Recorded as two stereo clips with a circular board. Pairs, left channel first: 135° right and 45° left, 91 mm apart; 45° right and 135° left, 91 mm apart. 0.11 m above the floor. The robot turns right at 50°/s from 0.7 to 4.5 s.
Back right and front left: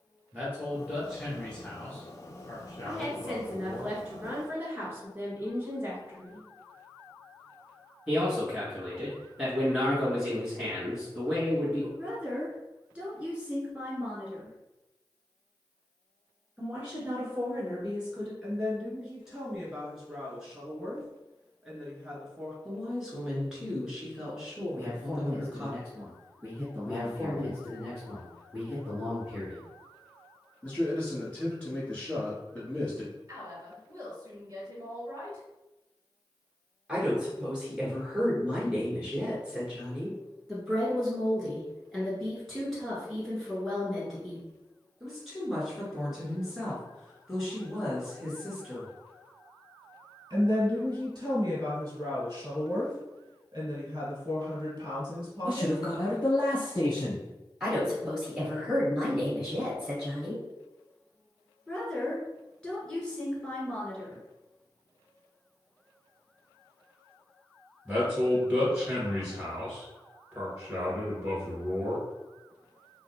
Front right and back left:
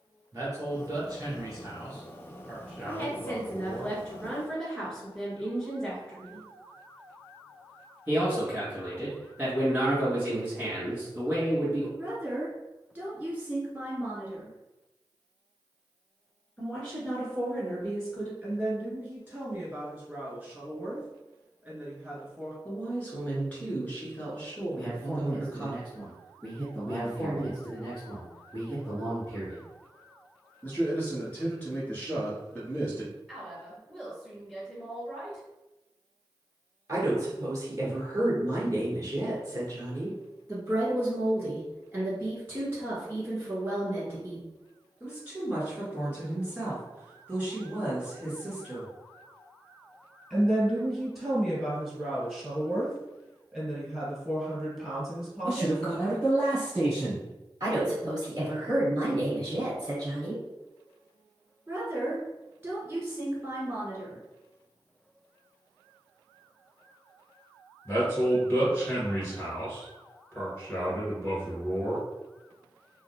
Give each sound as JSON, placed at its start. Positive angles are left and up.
{"t": 0.3, "sound": "a man speaking", "azimuth_deg": 105, "distance_m": 1.4}
{"t": 2.9, "sound": "a woman speaking", "azimuth_deg": -50, "distance_m": 1.3}
{"t": 8.1, "sound": "a man speaking", "azimuth_deg": 115, "distance_m": 1.2}
{"t": 12.0, "sound": "a woman speaking", "azimuth_deg": 95, "distance_m": 1.2}
{"t": 16.6, "sound": "a woman speaking", "azimuth_deg": 10, "distance_m": 1.6}
{"t": 18.4, "sound": "a woman speaking", "azimuth_deg": 120, "distance_m": 1.1}
{"t": 22.6, "sound": "a woman speaking", "azimuth_deg": -25, "distance_m": 1.2}
{"t": 24.7, "sound": "a man speaking", "azimuth_deg": 15, "distance_m": 1.7}
{"t": 26.9, "sound": "a man speaking", "azimuth_deg": -70, "distance_m": 1.7}
{"t": 30.6, "sound": "a man speaking", "azimuth_deg": -85, "distance_m": 1.3}
{"t": 33.3, "sound": "a woman speaking", "azimuth_deg": 60, "distance_m": 2.0}
{"t": 36.9, "sound": "a woman speaking", "azimuth_deg": 115, "distance_m": 1.5}
{"t": 40.5, "sound": "a woman speaking", "azimuth_deg": 140, "distance_m": 1.3}
{"t": 45.0, "sound": "a woman speaking", "azimuth_deg": 125, "distance_m": 1.6}
{"t": 50.3, "sound": "a woman speaking", "azimuth_deg": 50, "distance_m": 1.9}
{"t": 55.4, "sound": "a man speaking", "azimuth_deg": -125, "distance_m": 1.8}
{"t": 57.6, "sound": "a woman speaking", "azimuth_deg": 135, "distance_m": 1.5}
{"t": 61.7, "sound": "a woman speaking", "azimuth_deg": 155, "distance_m": 1.2}
{"t": 67.8, "sound": "a man speaking", "azimuth_deg": -15, "distance_m": 1.6}